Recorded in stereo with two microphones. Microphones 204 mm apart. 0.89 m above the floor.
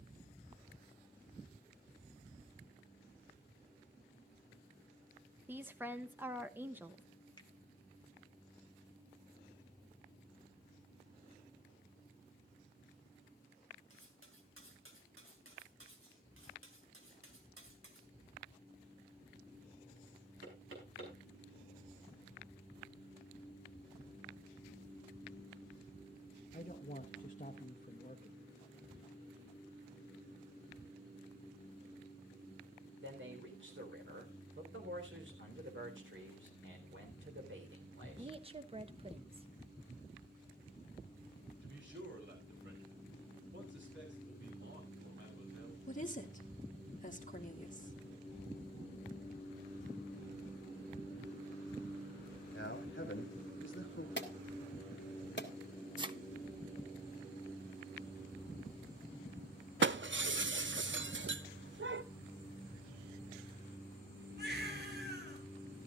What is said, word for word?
These friends are our angels. I don't want to stop you from working. Then they reached the river, put the horses under the birch trees, and went to the bathing place. Eat your bread puddings. To be sure, laughed the friend. One suspects it will be long for Mademoiselle. What is it? Asked Cornelius. Now heaven is the hope.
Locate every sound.
5.5 s a woman speaking: 10° right (ahead or behind), 0.9 m
7.4 s a finger snap: 20° left (ahead or behind), 1.3 m
13.9 s cutlery clinking: 85° right, 2.5 m
20.4 s knocking: 85° right, 4.5 m
26.5 s a man speaking: 40° left (ahead or behind), 0.9 m
33.0 s a man speaking: 70° right (ahead or behind), 4 m
38.2 s a woman speaking: 30° right (ahead or behind), 0.9 m
41.6 s a man speaking: 65° right (ahead or behind), 7.5 m
45.9 s a woman speaking: 40° left (ahead or behind), 1.7 m
52.5 s a man speaking: 70° left (ahead or behind), 1.5 m
54.2 s an alarm: 60° left (ahead or behind), 1.4 m
56.0 s a thud: 25° right (ahead or behind), 0.5 m
59.8 s breaking glass: 65° right (ahead or behind), 0.5 m
64.4 s a baby crying: 55° right (ahead or behind), 5 m